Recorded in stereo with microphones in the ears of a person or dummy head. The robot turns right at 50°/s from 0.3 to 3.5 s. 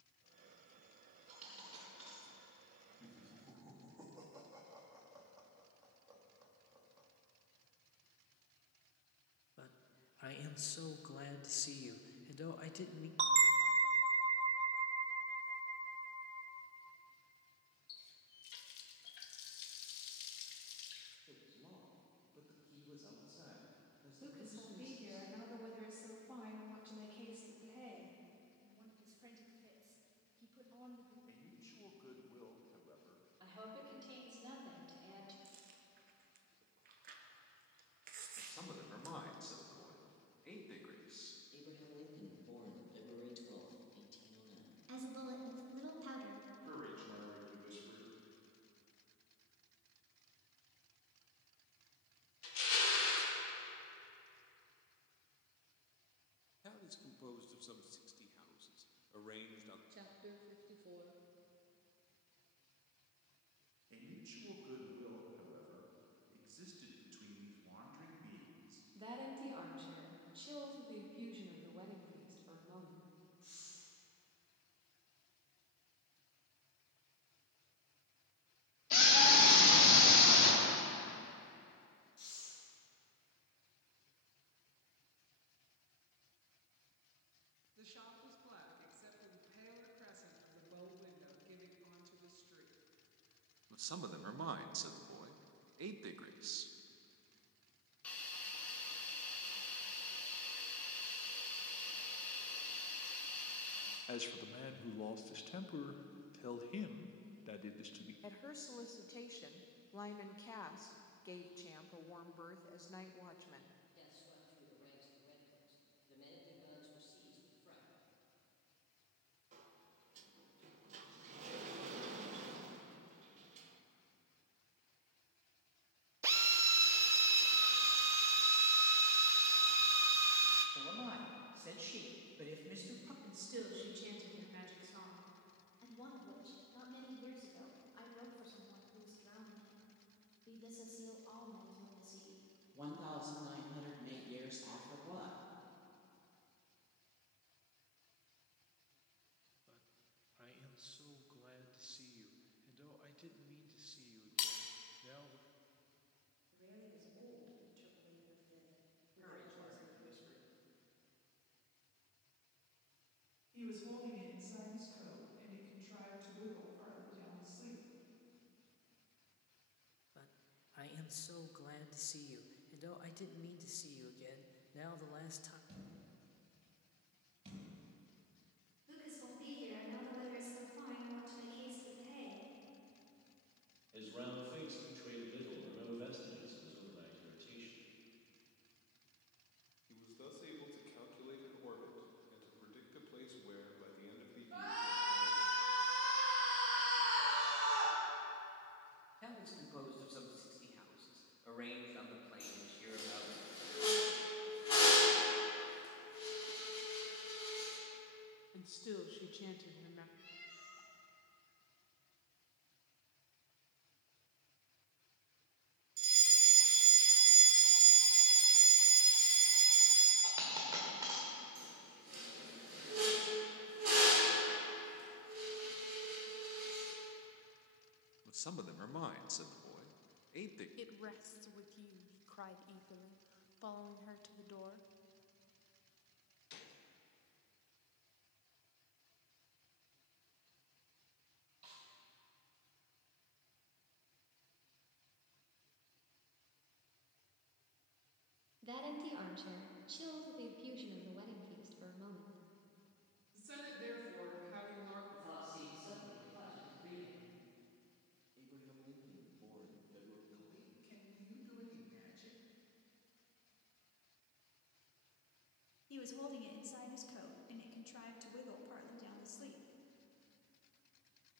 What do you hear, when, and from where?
1.3 s a dropped coin: 45° right (ahead or behind), 4 m; by 2.2 s centre (ahead or behind), 4 m
3.0 s laughter: 5° left (ahead or behind), 1.7 m; by 7.1 s 20° right (ahead or behind), 1.7 m
9.6 s a man speaking: 50° left (ahead or behind), 0.7 m
13.2 s a bell: 35° right (ahead or behind), 0.5 m
17.9 s a running tap: 55° left (ahead or behind), 1.0 m
21.3 s a woman speaking: 10° right (ahead or behind), 1.4 m
24.2 s a woman speaking: 10° right (ahead or behind), 1.5 m
28.6 s a woman speaking: 20° right (ahead or behind), 1.6 m
31.3 s a man speaking: 15° left (ahead or behind), 1.2 m
33.4 s a woman speaking: 25° right (ahead or behind), 3 m
35.5 s chewing: 50° right (ahead or behind), 0.8 m
38.4 s a man speaking: 5° left (ahead or behind), 1.5 m
41.5 s a man speaking: 35° left (ahead or behind), 2 m
44.9 s a woman speaking: 75° right (ahead or behind), 1.7 m
46.6 s a man speaking: 40° right (ahead or behind), 2.5 m
52.4 s crushing: 75° left (ahead or behind), 3 m
56.6 s a man speaking: 20° left (ahead or behind), 0.5 m
59.9 s a woman speaking: 45° right (ahead or behind), 0.6 m
63.9 s a man speaking: 65° right (ahead or behind), 1.3 m
69.0 s a woman speaking: 25° right (ahead or behind), 1.4 m
73.4 s breathing: 5° left (ahead or behind), 3.5 m
78.9 s a scream: 50° left (ahead or behind), 4 m
82.2 s breathing: 30° left (ahead or behind), 2.5 m
87.8 s a woman speaking: 80° right, 1.1 m
93.7 s a man speaking: 80° right, 0.6 m
98.0 s a hiss: 10° left (ahead or behind), 1.3 m
104.1 s a man speaking: 40° left (ahead or behind), 0.6 m
108.2 s a woman speaking: 20° left (ahead or behind), 0.7 m
114.0 s a man speaking: 45° left (ahead or behind), 3 m
119.5 s a sliding door: 40° right (ahead or behind), 0.6 m
126.2 s a drill: 20° right (ahead or behind), 0.6 m
130.8 s a man speaking: 15° right (ahead or behind), 1.6 m
133.2 s a woman speaking: 60° right (ahead or behind), 1.7 m
135.8 s a woman speaking: 20° left (ahead or behind), 1.8 m
142.7 s a woman speaking: 15° right (ahead or behind), 1.3 m
149.7 s a man speaking: 5° right (ahead or behind), 0.9 m
154.4 s breaking glass: 55° left (ahead or behind), 0.9 m
156.5 s a woman speaking: 70° right (ahead or behind), 2 m
159.2 s a man speaking: 5° left (ahead or behind), 3 m
163.5 s a woman speaking: 40° right (ahead or behind), 5 m
170.2 s a man speaking: 50° left (ahead or behind), 0.6 m
175.7 s a thud: 30° right (ahead or behind), 3.5 m
178.9 s a woman speaking: 50° right (ahead or behind), 4 m
183.9 s a man speaking: 15° right (ahead or behind), 3.5 m
189.9 s a man speaking: 45° left (ahead or behind), 1.4 m
194.5 s a shout: 50° right (ahead or behind), 1.7 m
199.2 s a man speaking: 5° left (ahead or behind), 1.7 m
202.4 s a squeak: 30° left (ahead or behind), 1.9 m
208.5 s a woman speaking: 75° left (ahead or behind), 0.6 m
210.2 s a cat meowing: 10° left (ahead or behind), 1.9 m
216.0 s a fire alarm: 55° right (ahead or behind), 2 m
220.2 s a dropped coin: 20° right (ahead or behind), 1.6 m
221.6 s a squeak: 50° right (ahead or behind), 4 m
228.2 s a man speaking: 60° left (ahead or behind), 0.5 m
230.8 s a woman speaking: 70° left (ahead or behind), 0.5 m
236.5 s a gunshot: 65° left (ahead or behind), 0.7 m
241.6 s a snare drum: 35° right (ahead or behind), 3.5 m
248.6 s a woman speaking: 30° right (ahead or behind), 1.2 m
253.3 s a woman speaking: 60° right (ahead or behind), 2.5 m
255.1 s a man speaking: 35° right (ahead or behind), 3.5 m
258.4 s a man speaking: 25° right (ahead or behind), 1.5 m
260.3 s a man speaking: 60° left (ahead or behind), 2.5 m
265.9 s a woman speaking: 75° left (ahead or behind), 1.1 m